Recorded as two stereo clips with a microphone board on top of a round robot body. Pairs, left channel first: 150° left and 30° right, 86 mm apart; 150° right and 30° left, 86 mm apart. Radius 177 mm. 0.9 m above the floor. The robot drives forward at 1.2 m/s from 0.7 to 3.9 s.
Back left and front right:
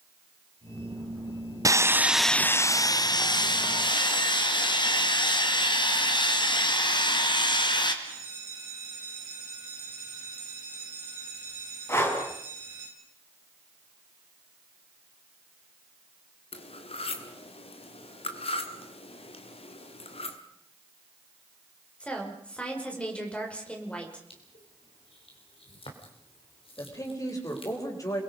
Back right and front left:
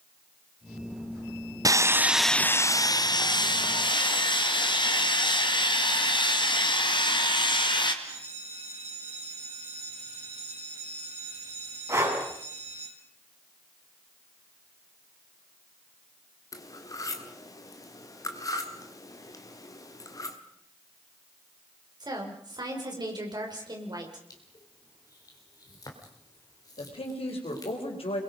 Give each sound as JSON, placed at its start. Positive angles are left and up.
{"t": 1.6, "sound": "sawing", "azimuth_deg": 0, "distance_m": 1.1}
{"t": 8.0, "sound": "a bell", "azimuth_deg": 30, "distance_m": 5.5}
{"t": 11.9, "sound": "breathing", "azimuth_deg": 85, "distance_m": 5.0}
{"t": 16.5, "sound": "cutlery clinking", "azimuth_deg": 155, "distance_m": 1.5}
{"t": 22.0, "sound": "a woman speaking", "azimuth_deg": 75, "distance_m": 5.5}
{"t": 24.3, "sound": "crushing", "azimuth_deg": 160, "distance_m": 3.5}
{"t": 26.8, "sound": "a woman speaking", "azimuth_deg": -155, "distance_m": 4.5}